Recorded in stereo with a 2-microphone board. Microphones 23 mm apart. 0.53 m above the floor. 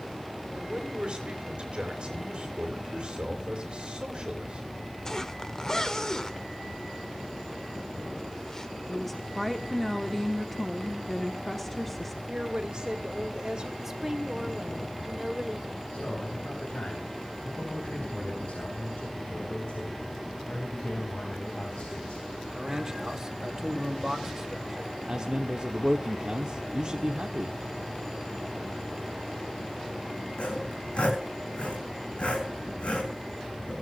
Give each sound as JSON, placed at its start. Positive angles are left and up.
{"t": 0.5, "sound": "a man speaking", "side_deg": -45, "distance_m": 3.0}
{"t": 5.0, "sound": "a zipper", "side_deg": 25, "distance_m": 1.0}
{"t": 8.9, "sound": "a woman speaking", "side_deg": 5, "distance_m": 1.0}
{"t": 12.3, "sound": "a woman speaking", "side_deg": -40, "distance_m": 1.6}
{"t": 13.8, "sound": "a woman speaking", "side_deg": -20, "distance_m": 1.2}
{"t": 15.9, "sound": "a man speaking", "side_deg": 65, "distance_m": 3.5}
{"t": 22.5, "sound": "a man speaking", "side_deg": -25, "distance_m": 2.5}
{"t": 25.1, "sound": "a man speaking", "side_deg": -40, "distance_m": 0.9}
{"t": 30.4, "sound": "sawing", "side_deg": 50, "distance_m": 8.5}